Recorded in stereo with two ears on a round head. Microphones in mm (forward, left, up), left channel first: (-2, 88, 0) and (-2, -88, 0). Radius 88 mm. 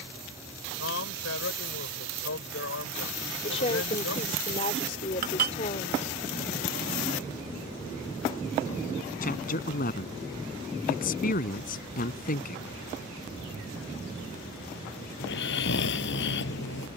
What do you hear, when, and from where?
0.8 s a man speaking: 75° left (ahead or behind)
3.4 s a woman speaking: 35° left (ahead or behind)
5.2 s dishes clattering: 45° right (ahead or behind)
9.2 s a man speaking: 45° left (ahead or behind)
15.2 s snoring: 60° left (ahead or behind)